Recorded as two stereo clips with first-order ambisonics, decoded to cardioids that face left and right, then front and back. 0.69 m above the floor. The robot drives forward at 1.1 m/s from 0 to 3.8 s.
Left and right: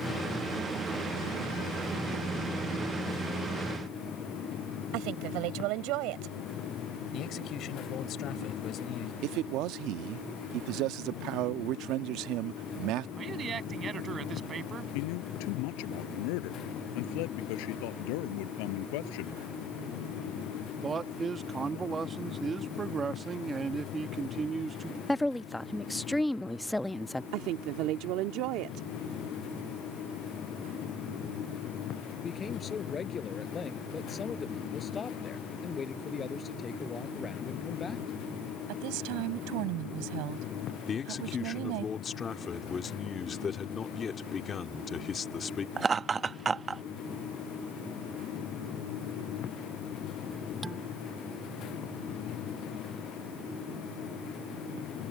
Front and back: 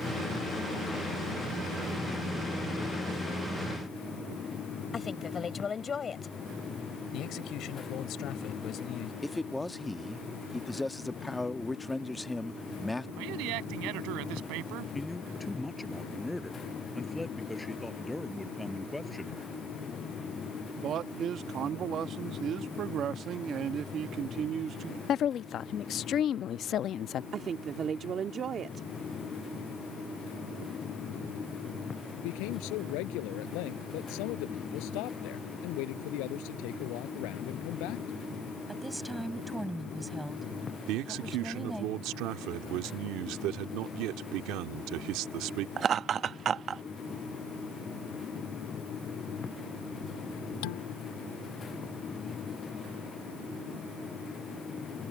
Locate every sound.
4.9 s a woman speaking: 65° right
7.1 s a man speaking: 45° left
9.2 s a man speaking: 80° right
13.2 s a man speaking: 155° right
14.9 s a man speaking: 80° left
20.8 s a man speaking: 150° right
25.1 s a woman speaking: 10° left
27.3 s a woman speaking: 120° right
32.2 s a man speaking: 20° left
38.7 s a woman speaking: 95° right
40.9 s a man speaking: 155° left
45.8 s laughter: 150° right
50.6 s dishes clattering: 10° right